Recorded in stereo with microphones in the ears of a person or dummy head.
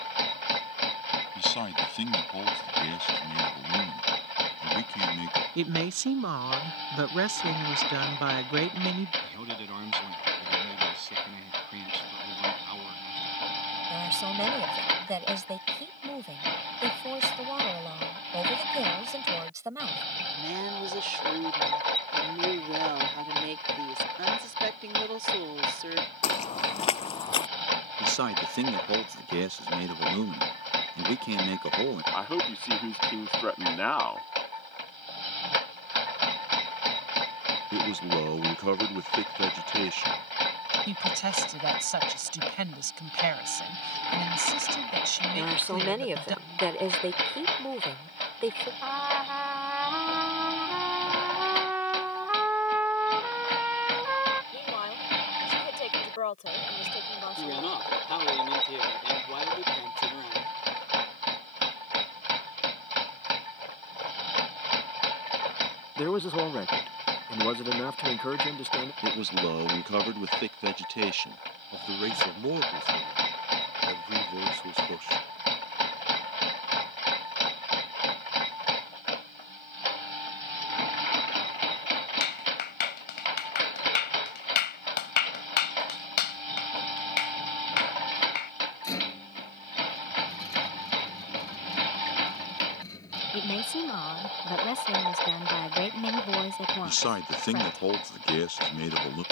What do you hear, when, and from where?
1.4 s a man speaking: 35° left (ahead or behind); by 5.5 s 65° left (ahead or behind)
5.5 s a woman speaking: 65° right (ahead or behind)
9.2 s a man speaking: 30° right (ahead or behind)
13.9 s a woman speaking: 15° right (ahead or behind)
20.3 s a woman speaking: 45° right (ahead or behind)
26.2 s footsteps: 40° left (ahead or behind); by 27.5 s 30° left (ahead or behind)
28.0 s a man speaking: 70° right (ahead or behind)
32.1 s a man speaking: 5° left (ahead or behind)
37.7 s a man speaking: 60° right (ahead or behind)
40.9 s a woman speaking: 50° right (ahead or behind)
45.4 s a woman speaking: 10° right (ahead or behind)
48.8 s a trumpet: 10° right (ahead or behind)
54.5 s a woman speaking: 40° left (ahead or behind)
57.4 s a man speaking: 35° left (ahead or behind)
66.0 s a man speaking: 10° left (ahead or behind)
69.0 s a man speaking: 60° right (ahead or behind)
71.7 s a man speaking: 75° right (ahead or behind)
82.2 s a clap: 55° left (ahead or behind)
88.8 s a rattle: 20° left (ahead or behind)
93.3 s a woman speaking: 30° left (ahead or behind)
96.8 s a man speaking: 75° left (ahead or behind)